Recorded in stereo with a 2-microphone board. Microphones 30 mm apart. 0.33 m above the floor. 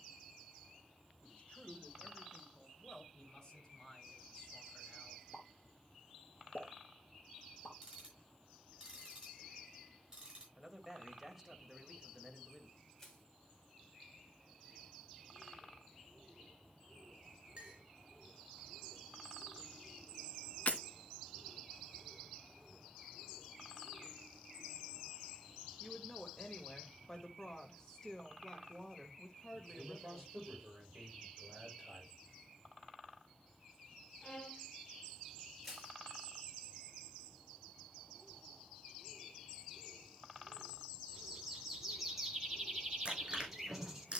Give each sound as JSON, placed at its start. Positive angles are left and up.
{"t": 1.2, "sound": "a man speaking", "side_deg": 50, "distance_m": 2.5}
{"t": 3.1, "sound": "a man speaking", "side_deg": 25, "distance_m": 4.0}
{"t": 5.3, "sound": "a pop", "side_deg": 80, "distance_m": 2.5}
{"t": 7.8, "sound": "ticking", "side_deg": -15, "distance_m": 6.0}
{"t": 10.6, "sound": "a man speaking", "side_deg": -5, "distance_m": 1.4}
{"t": 13.0, "sound": "crushing", "side_deg": 15, "distance_m": 2.5}
{"t": 17.6, "sound": "a clink", "side_deg": -30, "distance_m": 4.5}
{"t": 20.7, "sound": "breaking glass", "side_deg": 65, "distance_m": 0.9}
{"t": 25.8, "sound": "a woman speaking", "side_deg": 20, "distance_m": 1.6}
{"t": 29.5, "sound": "a man speaking", "side_deg": -15, "distance_m": 5.5}
{"t": 34.2, "sound": "a violin", "side_deg": 35, "distance_m": 1.1}
{"t": 35.6, "sound": "crushing", "side_deg": 0, "distance_m": 4.0}
{"t": 41.1, "sound": "a bird", "side_deg": -5, "distance_m": 1.8}
{"t": 43.0, "sound": "crushing", "side_deg": -30, "distance_m": 4.0}